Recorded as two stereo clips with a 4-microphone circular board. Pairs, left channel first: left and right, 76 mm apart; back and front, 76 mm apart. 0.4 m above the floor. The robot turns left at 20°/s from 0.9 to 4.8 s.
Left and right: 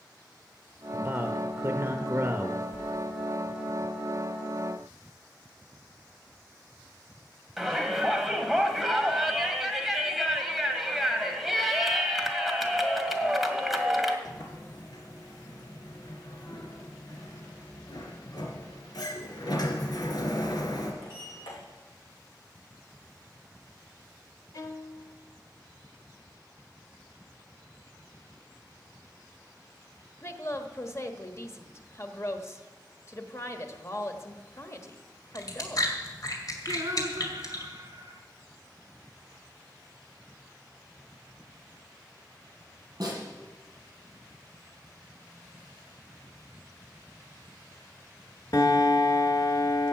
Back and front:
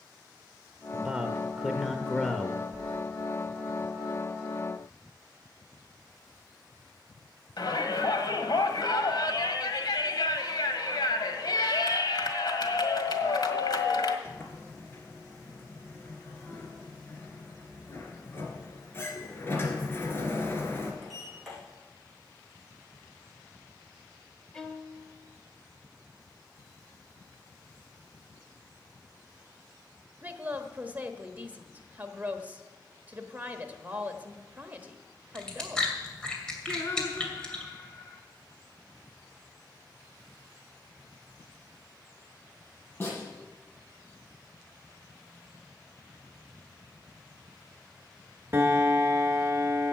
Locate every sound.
0.9 s a man speaking: 65° right, 0.9 m; by 2.6 s 100° right, 0.9 m
2.7 s a whoosh: 100° left, 5 m; by 2.9 s 95° left, 5 m
7.6 s a shout: 175° right, 1.8 m
14.2 s a sliding door: 120° left, 2.5 m
21.0 s a sliding door: 90° left, 5.5 m
24.5 s a violin: 100° left, 1.2 m
30.2 s a woman speaking: 60° left, 1.3 m
35.4 s chewing: 105° left, 2.5 m
36.7 s singing: 130° right, 2.5 m
43.0 s a snare drum: 125° right, 8 m
48.5 s a piano: 60° left, 0.9 m